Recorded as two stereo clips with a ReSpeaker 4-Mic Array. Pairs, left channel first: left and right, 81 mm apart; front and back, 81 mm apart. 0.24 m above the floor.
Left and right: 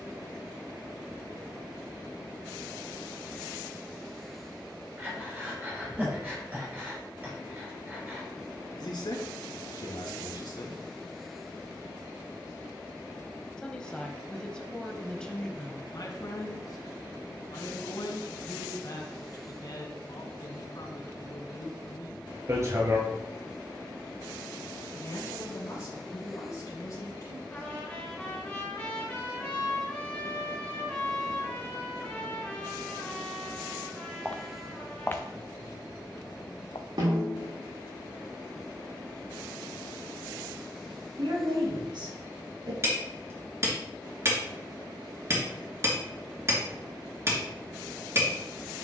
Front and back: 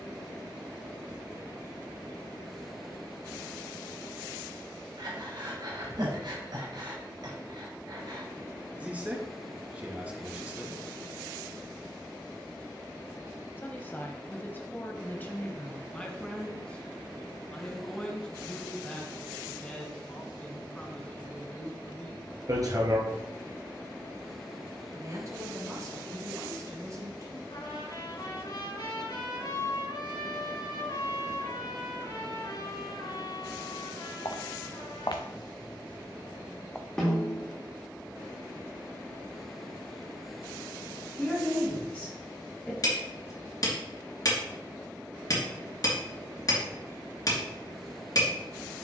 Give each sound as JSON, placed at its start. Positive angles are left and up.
{"t": 5.0, "sound": "breathing", "azimuth_deg": -155, "distance_m": 4.5}
{"t": 8.8, "sound": "a man speaking", "azimuth_deg": 110, "distance_m": 2.5}
{"t": 13.6, "sound": "a woman speaking", "azimuth_deg": 25, "distance_m": 1.0}
{"t": 15.9, "sound": "a man speaking", "azimuth_deg": 75, "distance_m": 2.0}
{"t": 22.5, "sound": "hammering", "azimuth_deg": -140, "distance_m": 2.0}
{"t": 24.9, "sound": "a woman speaking", "azimuth_deg": 135, "distance_m": 3.5}
{"t": 27.5, "sound": "a trumpet", "azimuth_deg": 15, "distance_m": 3.0}
{"t": 34.2, "sound": "footsteps", "azimuth_deg": 10, "distance_m": 1.4}
{"t": 37.0, "sound": "a snare drum", "azimuth_deg": -80, "distance_m": 4.0}
{"t": 41.2, "sound": "a woman speaking", "azimuth_deg": -85, "distance_m": 4.0}
{"t": 42.8, "sound": "hammering", "azimuth_deg": -35, "distance_m": 3.0}